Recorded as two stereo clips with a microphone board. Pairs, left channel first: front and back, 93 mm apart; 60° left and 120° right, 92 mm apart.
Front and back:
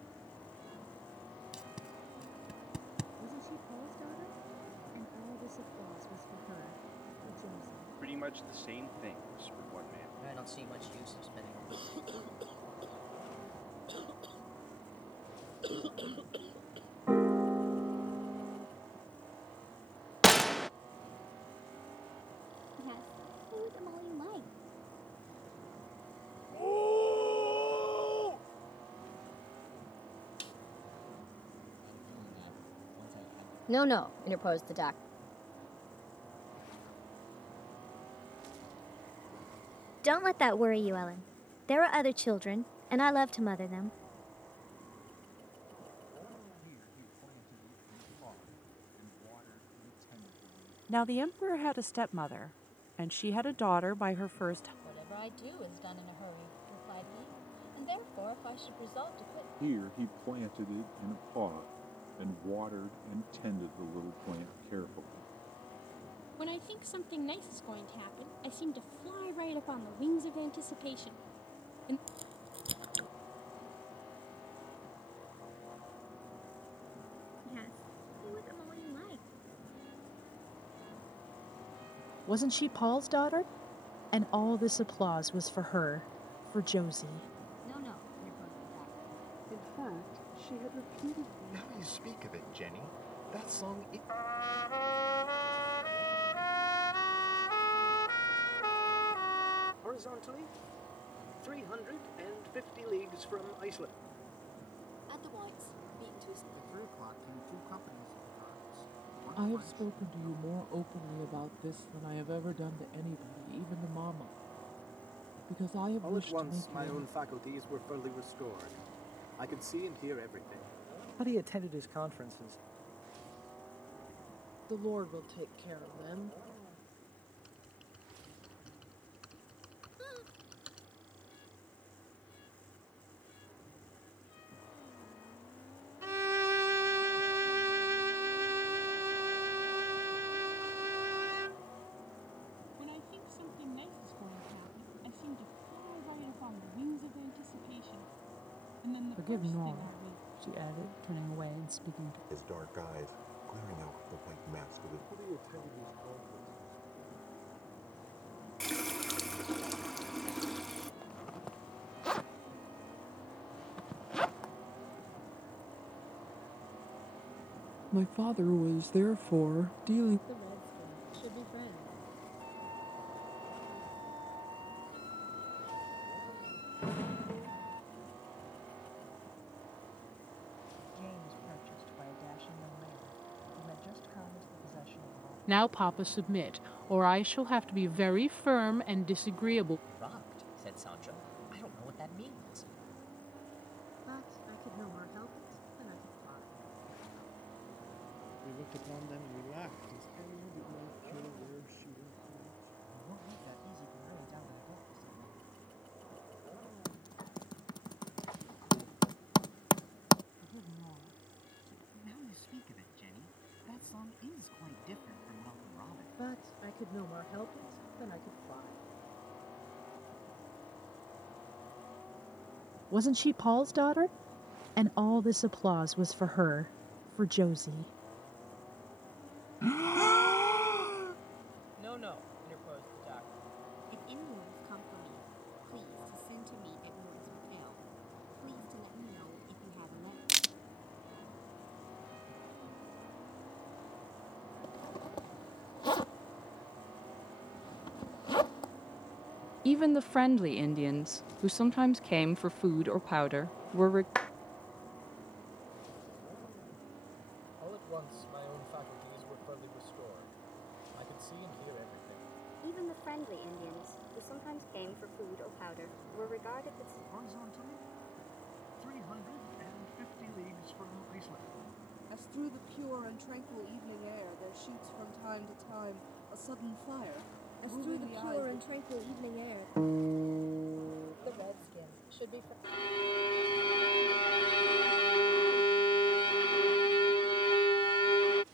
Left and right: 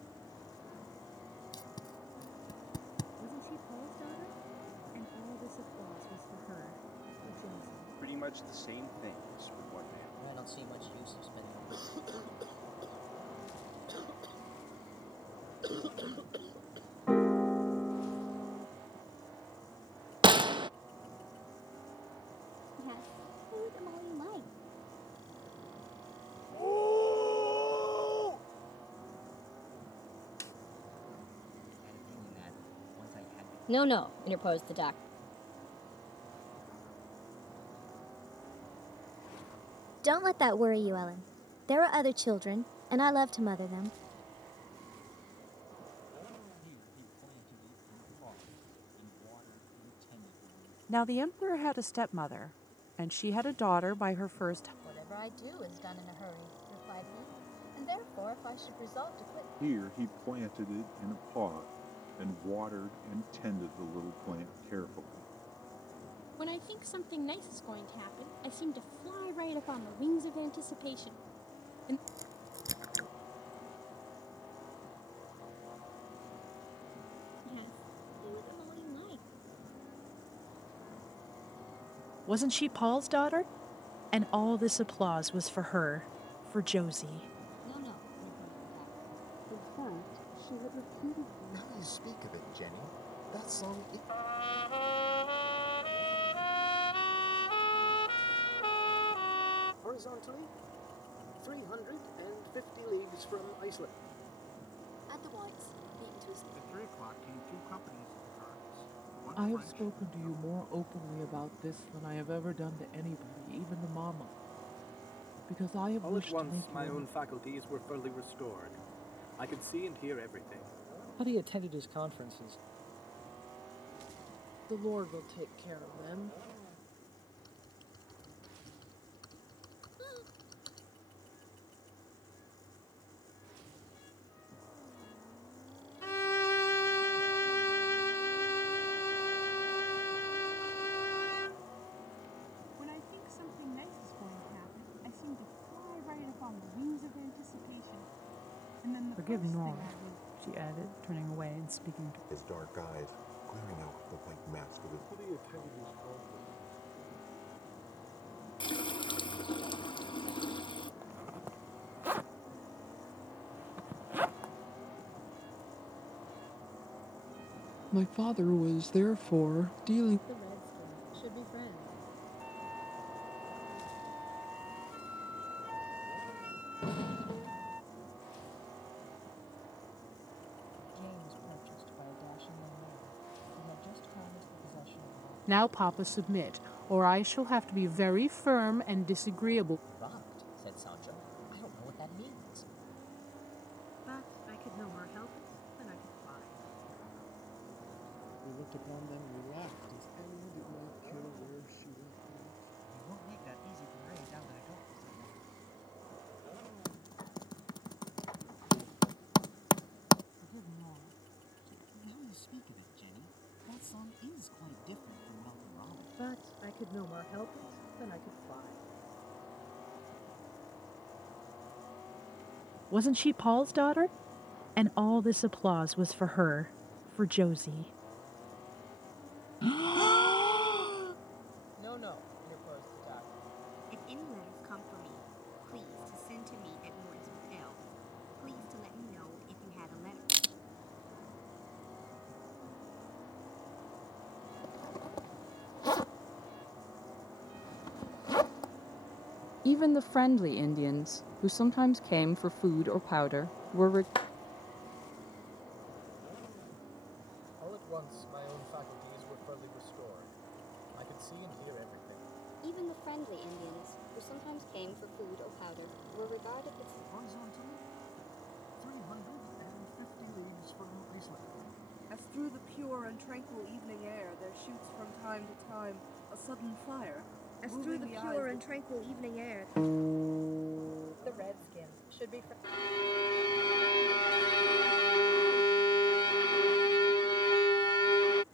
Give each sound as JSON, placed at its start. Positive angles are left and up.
{"t": 1.5, "sound": "tape being pulled", "azimuth_deg": 100}
{"t": 3.2, "sound": "a woman speaking", "azimuth_deg": 125}
{"t": 8.0, "sound": "a man speaking", "azimuth_deg": 110}
{"t": 10.2, "sound": "a man speaking", "azimuth_deg": 85}
{"t": 11.7, "sound": "a cough", "azimuth_deg": -160}
{"t": 17.1, "sound": "a piano", "azimuth_deg": 135}
{"t": 20.2, "sound": "a gunshot", "azimuth_deg": -90}
{"t": 22.8, "sound": "a woman speaking", "azimuth_deg": -155}
{"t": 26.5, "sound": "a scream", "azimuth_deg": 20}
{"t": 30.4, "sound": "a snare drum", "azimuth_deg": 5}
{"t": 31.8, "sound": "a man speaking", "azimuth_deg": 165}
{"t": 33.7, "sound": "a woman speaking", "azimuth_deg": 50}
{"t": 40.0, "sound": "a woman speaking", "azimuth_deg": -75}
{"t": 46.6, "sound": "a man speaking", "azimuth_deg": 55}
{"t": 50.9, "sound": "a woman speaking", "azimuth_deg": 40}
{"t": 54.8, "sound": "a woman speaking", "azimuth_deg": 15}
{"t": 59.6, "sound": "a man speaking", "azimuth_deg": -170}
{"t": 66.4, "sound": "a woman speaking", "azimuth_deg": 20}
{"t": 72.1, "sound": "a crack", "azimuth_deg": -170}
{"t": 77.5, "sound": "a woman speaking", "azimuth_deg": 75}
{"t": 82.3, "sound": "a woman speaking", "azimuth_deg": -35}
{"t": 87.6, "sound": "a woman speaking", "azimuth_deg": 75}
{"t": 89.5, "sound": "a woman speaking", "azimuth_deg": 95}
{"t": 91.4, "sound": "a man speaking", "azimuth_deg": 100}
{"t": 94.1, "sound": "a trumpet", "azimuth_deg": 50}
{"t": 99.8, "sound": "a man speaking", "azimuth_deg": 100}
{"t": 105.1, "sound": "a woman speaking", "azimuth_deg": -160}
{"t": 106.5, "sound": "a man speaking", "azimuth_deg": 135}
{"t": 109.4, "sound": "a woman speaking", "azimuth_deg": 165}
{"t": 116.0, "sound": "a man speaking", "azimuth_deg": 130}
{"t": 121.2, "sound": "a man speaking", "azimuth_deg": -120}
{"t": 124.7, "sound": "a woman speaking", "azimuth_deg": -150}
{"t": 127.4, "sound": "typing on a keyboard", "azimuth_deg": 100}
{"t": 130.0, "sound": "a squeak", "azimuth_deg": 85}
{"t": 136.0, "sound": "a violin", "azimuth_deg": 120}
{"t": 142.8, "sound": "a woman speaking", "azimuth_deg": 180}
{"t": 149.2, "sound": "a woman speaking", "azimuth_deg": 180}
{"t": 152.3, "sound": "a man speaking", "azimuth_deg": 120}
{"t": 155.1, "sound": "a man speaking", "azimuth_deg": 130}
{"t": 158.6, "sound": "a running tap", "azimuth_deg": 90}
{"t": 161.0, "sound": "a zipper", "azimuth_deg": -75}
{"t": 167.9, "sound": "a woman speaking", "azimuth_deg": 130}
{"t": 170.3, "sound": "a woman speaking", "azimuth_deg": 25}
{"t": 172.4, "sound": "a flute", "azimuth_deg": 165}
{"t": 176.8, "sound": "an explosion", "azimuth_deg": 65}
{"t": 180.9, "sound": "a woman speaking", "azimuth_deg": 80}
{"t": 185.5, "sound": "a woman speaking", "azimuth_deg": -120}
{"t": 189.9, "sound": "a man speaking", "azimuth_deg": 95}
{"t": 194.1, "sound": "a woman speaking", "azimuth_deg": 135}
{"t": 198.4, "sound": "a man speaking", "azimuth_deg": 80}
{"t": 200.2, "sound": "a woman speaking", "azimuth_deg": 120}
{"t": 202.8, "sound": "a man speaking", "azimuth_deg": 150}
{"t": 206.8, "sound": "typing on a keyboard", "azimuth_deg": 30}
{"t": 210.4, "sound": "a woman speaking", "azimuth_deg": 30}
{"t": 211.9, "sound": "a man speaking", "azimuth_deg": 75}
{"t": 216.2, "sound": "a woman speaking", "azimuth_deg": 30}
{"t": 222.9, "sound": "a woman speaking", "azimuth_deg": 170}
{"t": 229.6, "sound": "a gasp", "azimuth_deg": 55}
{"t": 231.8, "sound": "a woman speaking", "azimuth_deg": 105}
{"t": 233.9, "sound": "a woman speaking", "azimuth_deg": 155}
{"t": 240.3, "sound": "a crack", "azimuth_deg": -95}
{"t": 244.6, "sound": "a zipper", "azimuth_deg": 25}
{"t": 249.7, "sound": "a woman speaking", "azimuth_deg": 95}
{"t": 254.2, "sound": "a clap", "azimuth_deg": 80}
{"t": 257.6, "sound": "a man speaking", "azimuth_deg": -155}
{"t": 262.6, "sound": "a woman speaking", "azimuth_deg": 65}
{"t": 267.1, "sound": "a man speaking", "azimuth_deg": 100}
{"t": 272.1, "sound": "a woman speaking", "azimuth_deg": 170}
{"t": 277.6, "sound": "a woman speaking", "azimuth_deg": 160}
{"t": 279.8, "sound": "a guitar", "azimuth_deg": 155}
{"t": 281.2, "sound": "a woman speaking", "azimuth_deg": 165}
{"t": 282.6, "sound": "a violin", "azimuth_deg": 25}